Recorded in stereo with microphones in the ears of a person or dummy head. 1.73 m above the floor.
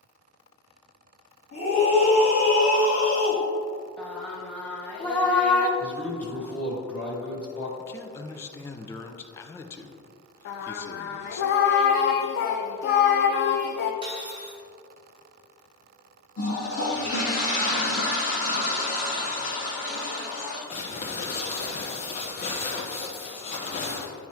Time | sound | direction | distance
1.5 | a scream | 40° left (ahead or behind) | 2.5 m
4.0 | singing | 20° left (ahead or behind) | 1.1 m
5.8 | a man speaking | 20° left (ahead or behind) | 2 m
7.8 | a man speaking | 25° left (ahead or behind) | 0.7 m
10.4 | singing | 50° left (ahead or behind) | 0.7 m
14.0 | cutlery clinking | 35° right (ahead or behind) | 3 m
16.4 | a toilet flushing | 60° left (ahead or behind) | 2.5 m
20.7 | crumpling | 50° left (ahead or behind) | 1.5 m